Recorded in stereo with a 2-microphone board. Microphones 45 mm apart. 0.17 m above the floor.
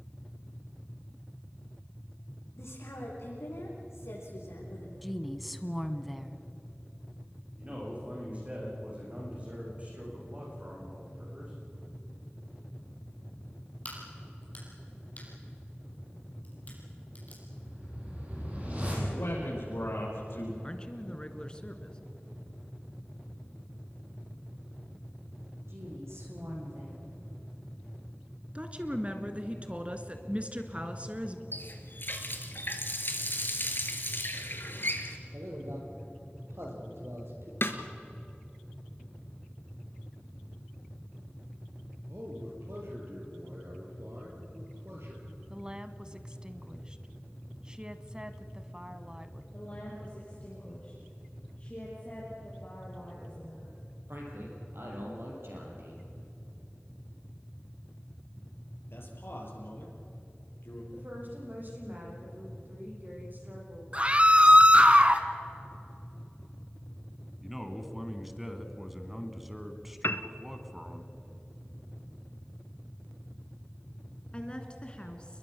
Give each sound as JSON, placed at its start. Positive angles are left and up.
{"t": 2.5, "sound": "a woman speaking", "side_deg": 85, "distance_m": 8.0}
{"t": 5.0, "sound": "a woman speaking", "side_deg": 0, "distance_m": 1.2}
{"t": 7.6, "sound": "a man speaking", "side_deg": -30, "distance_m": 9.5}
{"t": 13.8, "sound": "a crack", "side_deg": 35, "distance_m": 6.0}
{"t": 17.5, "sound": "a whoosh", "side_deg": -35, "distance_m": 7.5}
{"t": 19.1, "sound": "a man speaking", "side_deg": 70, "distance_m": 8.5}
{"t": 20.6, "sound": "a man speaking", "side_deg": 20, "distance_m": 1.9}
{"t": 25.7, "sound": "a woman speaking", "side_deg": -75, "distance_m": 7.5}
{"t": 28.6, "sound": "a woman speaking", "side_deg": -30, "distance_m": 1.9}
{"t": 31.5, "sound": "a running tap", "side_deg": 50, "distance_m": 2.5}
{"t": 35.3, "sound": "a man speaking", "side_deg": -75, "distance_m": 6.0}
{"t": 37.6, "sound": "a snare drum", "side_deg": 60, "distance_m": 1.6}
{"t": 42.1, "sound": "a man speaking", "side_deg": -75, "distance_m": 4.5}
{"t": 45.5, "sound": "a woman speaking", "side_deg": -20, "distance_m": 1.0}
{"t": 49.5, "sound": "a woman speaking", "side_deg": 30, "distance_m": 5.0}
{"t": 54.1, "sound": "a man speaking", "side_deg": -65, "distance_m": 6.0}
{"t": 58.9, "sound": "a man speaking", "side_deg": 55, "distance_m": 5.5}
{"t": 60.9, "sound": "a woman speaking", "side_deg": -45, "distance_m": 7.5}
{"t": 63.9, "sound": "a scream", "side_deg": -30, "distance_m": 1.3}
{"t": 67.4, "sound": "a man speaking", "side_deg": -5, "distance_m": 1.8}
{"t": 70.0, "sound": "a piano", "side_deg": 60, "distance_m": 0.9}
{"t": 74.3, "sound": "a woman speaking", "side_deg": 20, "distance_m": 2.0}